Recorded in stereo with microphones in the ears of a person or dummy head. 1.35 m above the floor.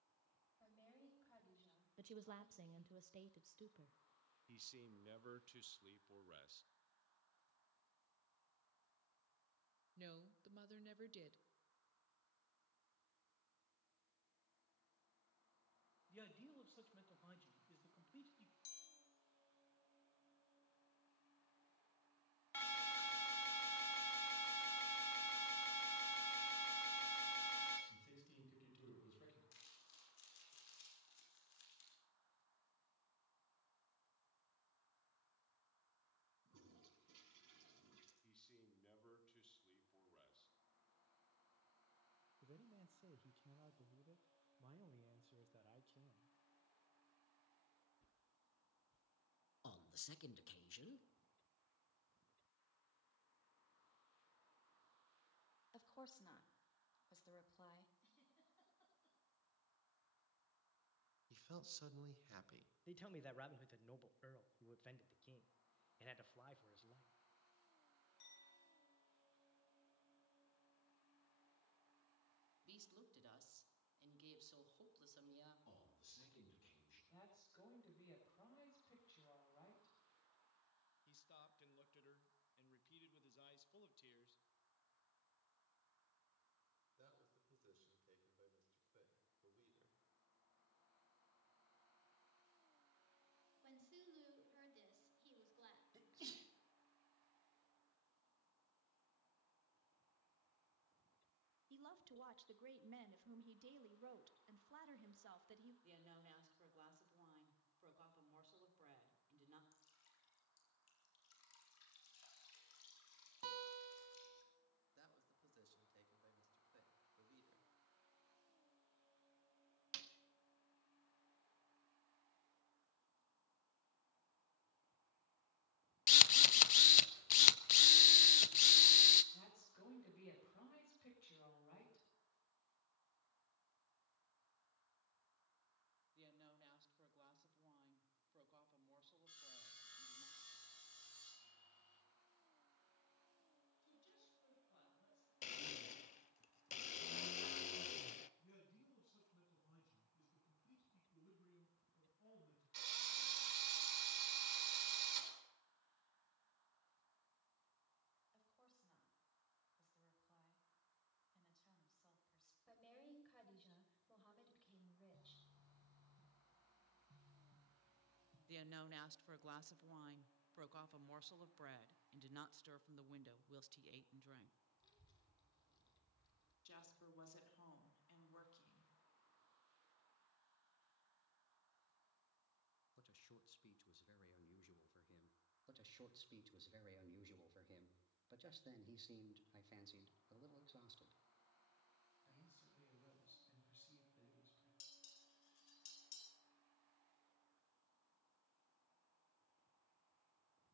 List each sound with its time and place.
0.6 s a woman speaking: 20° left (ahead or behind), 8 m
2.0 s a woman speaking: 35° right (ahead or behind), 0.5 m
4.5 s a man speaking: 45° right (ahead or behind), 0.7 m
10.0 s a woman speaking: 45° right (ahead or behind), 0.9 m
16.1 s a man speaking: 15° left (ahead or behind), 2.5 m
18.6 s a chime: 75° left (ahead or behind), 5 m
22.5 s an alarm: 10° left (ahead or behind), 3.5 m
27.9 s a man speaking: 45° left (ahead or behind), 8 m
29.5 s crumpling: 75° left (ahead or behind), 5 m
36.5 s a toilet flushing: 70° right (ahead or behind), 6 m
38.2 s a man speaking: 5° left (ahead or behind), 3.5 m
42.4 s a man speaking: 30° right (ahead or behind), 0.8 m
48.0 s a whoosh: 30° left (ahead or behind), 1.1 m
49.6 s a man speaking: 65° left (ahead or behind), 1.0 m
55.7 s a woman speaking: 20° left (ahead or behind), 1.8 m
58.0 s a giggle: 15° left (ahead or behind), 7.5 m
61.3 s a man speaking: 80° right, 1.2 m
62.9 s a man speaking: 5° left (ahead or behind), 1.1 m
68.2 s a clink: 80° left, 10 m
72.6 s a woman speaking: 85° right, 2.5 m
75.7 s a man speaking: 75° left (ahead or behind), 8.5 m
77.1 s a woman speaking: 25° left (ahead or behind), 6.5 m
81.1 s a man speaking: 55° left (ahead or behind), 1.1 m
87.0 s a man speaking: 40° right (ahead or behind), 5 m
93.6 s a woman speaking: 65° right (ahead or behind), 4 m
95.9 s a sneeze: 20° right (ahead or behind), 3 m
101.7 s a woman speaking: 65° right (ahead or behind), 1.6 m
105.8 s a woman speaking: 35° right (ahead or behind), 3.5 m
109.7 s dripping: 85° left, 4 m
113.4 s a guitar: 45° right (ahead or behind), 4 m
115.0 s a man speaking: 80° right, 2.5 m
119.9 s a snare drum: 70° right (ahead or behind), 1.4 m
126.1 s a drill: 40° left (ahead or behind), 0.5 m
129.3 s a woman speaking: 55° left (ahead or behind), 7.5 m
136.2 s a woman speaking: 25° right (ahead or behind), 2.5 m
139.3 s sawing: 5° left (ahead or behind), 4 m
143.8 s a woman speaking: 60° left (ahead or behind), 8.5 m
145.4 s a blender: 35° left (ahead or behind), 0.6 m
148.4 s a man speaking: 80° left, 8.5 m
152.7 s a drill: 60° right (ahead or behind), 5 m
158.3 s a woman speaking: centre (ahead or behind), 8.5 m
162.7 s a woman speaking: 5° left (ahead or behind), 6 m
165.1 s a phone buzzing: 20° right (ahead or behind), 8.5 m
168.5 s a woman speaking: 70° right (ahead or behind), 0.8 m
174.8 s a child speaking: 25° left (ahead or behind), 4 m
176.7 s a woman speaking: 85° left, 3 m
183.0 s a man speaking: 85° left, 1.1 m
185.7 s a man speaking: 25° right (ahead or behind), 2 m
192.2 s a man speaking: 10° left (ahead or behind), 7 m
194.8 s dishes clattering: 80° left, 4.5 m